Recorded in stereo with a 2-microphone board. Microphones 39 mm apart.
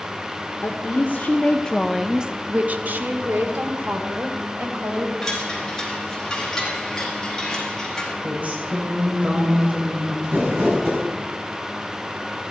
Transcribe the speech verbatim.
Of these she made drawings, which she engraved on copper and colored. It's the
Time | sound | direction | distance
0.6 | a woman speaking | 55° left (ahead or behind) | 1.4 m
5.2 | a chime | 10° left (ahead or behind) | 3.5 m
8.2 | a woman speaking | 40° right (ahead or behind) | 3 m
10.2 | crumpling | 80° right | 6 m